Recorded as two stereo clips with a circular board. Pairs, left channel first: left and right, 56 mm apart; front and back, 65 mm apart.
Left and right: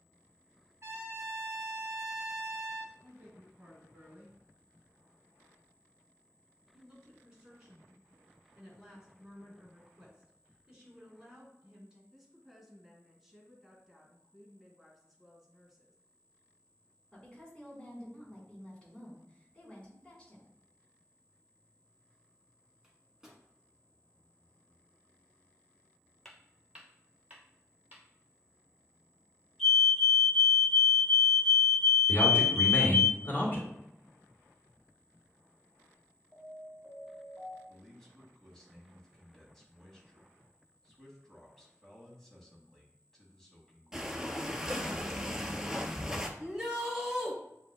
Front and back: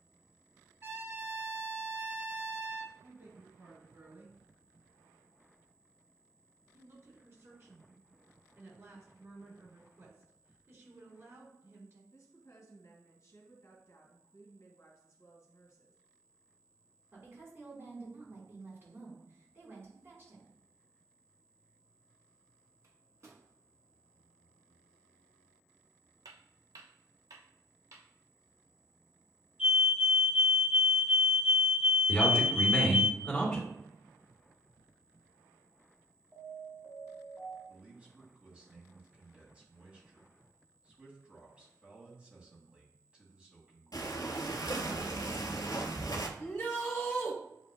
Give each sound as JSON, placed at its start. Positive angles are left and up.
{"t": 0.8, "sound": "a trumpet", "azimuth_deg": -125, "distance_m": 0.6}
{"t": 3.0, "sound": "a man speaking", "azimuth_deg": -140, "distance_m": 2.5}
{"t": 6.7, "sound": "a woman speaking", "azimuth_deg": -165, "distance_m": 2.5}
{"t": 12.1, "sound": "a woman speaking", "azimuth_deg": 0, "distance_m": 2.0}
{"t": 17.1, "sound": "a woman speaking", "azimuth_deg": 155, "distance_m": 2.0}
{"t": 22.8, "sound": "a microwave", "azimuth_deg": -165, "distance_m": 1.3}
{"t": 26.2, "sound": "footsteps", "azimuth_deg": 170, "distance_m": 0.6}
{"t": 29.6, "sound": "a fire alarm", "azimuth_deg": 180, "distance_m": 2.0}
{"t": 32.1, "sound": "a man speaking", "azimuth_deg": 70, "distance_m": 2.0}
{"t": 36.3, "sound": "an alarm", "azimuth_deg": -165, "distance_m": 1.9}
{"t": 37.7, "sound": "a man speaking", "azimuth_deg": 160, "distance_m": 1.5}
{"t": 43.9, "sound": "breathing", "azimuth_deg": -10, "distance_m": 0.6}
{"t": 46.4, "sound": "a shout", "azimuth_deg": -25, "distance_m": 1.7}